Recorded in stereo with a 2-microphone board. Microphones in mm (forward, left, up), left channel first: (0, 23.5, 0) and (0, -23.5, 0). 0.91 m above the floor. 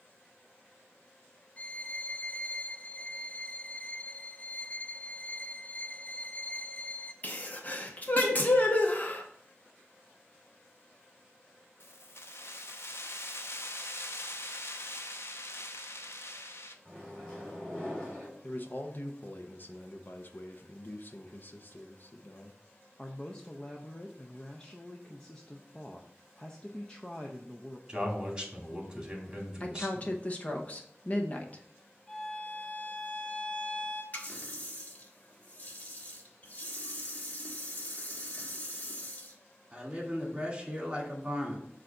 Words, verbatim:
There was all due politeness in Enderby's way of inducing his sister to sit down. Our most elaborate and rationally consistent thought has to be tried in the world. John Lexman looked at him enviously. I counted the strokes. Midnight. I live in the brush here like a varmint.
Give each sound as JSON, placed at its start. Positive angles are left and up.
{"t": 1.6, "sound": "a violin", "side_deg": 35, "distance_m": 0.5}
{"t": 7.2, "sound": "a sneeze", "side_deg": 35, "distance_m": 0.9}
{"t": 11.8, "sound": "keys jangling", "side_deg": 65, "distance_m": 0.6}
{"t": 16.9, "sound": "a microwave", "side_deg": 15, "distance_m": 4.0}
{"t": 18.4, "sound": "a man speaking", "side_deg": 45, "distance_m": 0.8}
{"t": 23.0, "sound": "a man speaking", "side_deg": 15, "distance_m": 0.6}
{"t": 27.9, "sound": "a man speaking", "side_deg": -15, "distance_m": 2.0}
{"t": 29.6, "sound": "a woman speaking", "side_deg": 35, "distance_m": 0.9}
{"t": 32.1, "sound": "a violin", "side_deg": 35, "distance_m": 2.0}
{"t": 34.1, "sound": "a running tap", "side_deg": 35, "distance_m": 1.6}
{"t": 39.7, "sound": "a man speaking", "side_deg": -20, "distance_m": 2.0}